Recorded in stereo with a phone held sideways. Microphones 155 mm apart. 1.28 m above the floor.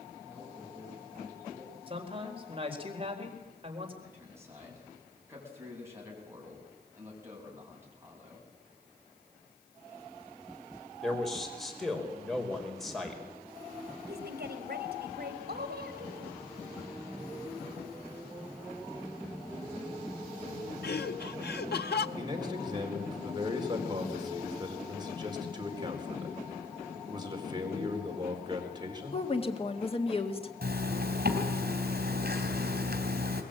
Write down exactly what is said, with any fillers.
Sometimes, when I was too happy, I once... I turned aside, crept through the shattered portal, and looked over the haunted hollow. There was still no one in sight. He's been getting ready to be brave all man. He next examined the various hypotheses that had been suggested to account for them. Was it a failure in the law of gravitation? Poor Winterborn was amused.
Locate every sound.
0.3 s a man speaking: 15° left (ahead or behind), 9.5 m
1.9 s a man speaking: 35° right (ahead or behind), 4.5 m
4.0 s a man speaking: 15° right (ahead or behind), 8 m
11.0 s a man speaking: centre (ahead or behind), 4.5 m
14.1 s a woman speaking: 70° right (ahead or behind), 3 m
20.8 s laughter: 80° left, 0.7 m
22.2 s a man speaking: 25° right (ahead or behind), 4 m
29.1 s a woman speaking: 35° left (ahead or behind), 2 m
30.6 s a zipper: 70° right (ahead or behind), 3.5 m